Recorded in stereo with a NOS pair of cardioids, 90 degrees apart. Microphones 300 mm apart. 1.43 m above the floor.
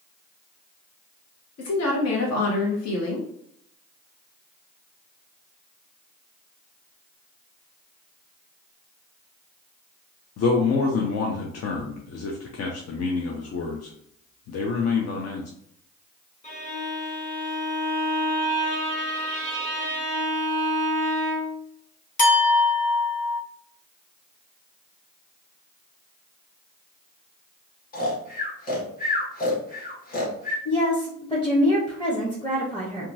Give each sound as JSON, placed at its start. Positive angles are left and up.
{"t": 1.6, "sound": "a woman speaking", "azimuth_deg": 65, "distance_m": 1.0}
{"t": 10.4, "sound": "a man speaking", "azimuth_deg": 60, "distance_m": 0.6}
{"t": 16.4, "sound": "a violin", "azimuth_deg": 25, "distance_m": 0.9}
{"t": 22.2, "sound": "a clink", "azimuth_deg": 30, "distance_m": 1.4}
{"t": 27.9, "sound": "snoring", "azimuth_deg": 30, "distance_m": 1.3}
{"t": 30.6, "sound": "a woman speaking", "azimuth_deg": 15, "distance_m": 1.0}